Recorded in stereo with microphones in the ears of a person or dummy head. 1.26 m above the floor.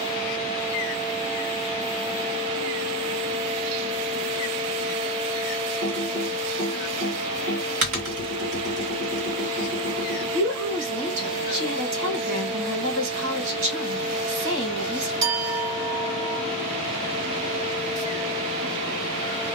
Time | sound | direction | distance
5.8 | typing on a keyboard | 45° right (ahead or behind) | 1.6 m
10.3 | a woman speaking | 70° right (ahead or behind) | 1.5 m
15.2 | a clink | 75° right (ahead or behind) | 1.3 m